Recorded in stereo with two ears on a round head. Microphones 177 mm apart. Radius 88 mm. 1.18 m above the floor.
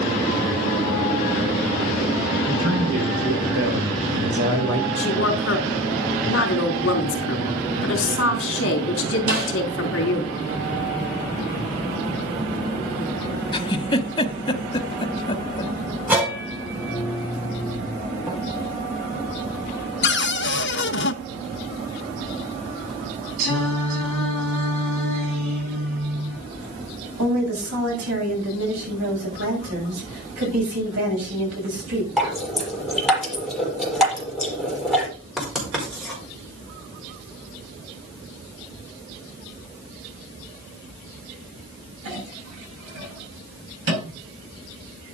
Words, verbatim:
It's very white. She wore purple, not an old woman's purple, but a soft shade which did not take from her youth. Only the solitary and diminishing rows of lanterns could be seen vanishing into the street.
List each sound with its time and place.
2.5 s a man speaking: 80° right, 6 m; by 4.9 s 65° right (ahead or behind), 3.5 m
5.0 s a woman speaking: 65° left (ahead or behind), 3.5 m
9.3 s a snare drum: 55° right (ahead or behind), 6 m
13.5 s a giggle: 25° left (ahead or behind), 1.1 m
16.1 s a bell: 10° right (ahead or behind), 4.5 m
20.0 s a cupboard door: 60° left (ahead or behind), 0.7 m
23.4 s singing: 75° right (ahead or behind), 9 m
27.2 s a woman speaking: 85° right, 8 m
32.2 s dripping: centre (ahead or behind), 6 m
35.4 s writing: centre (ahead or behind), 6 m
42.0 s a clink: 75° right (ahead or behind), 9.5 m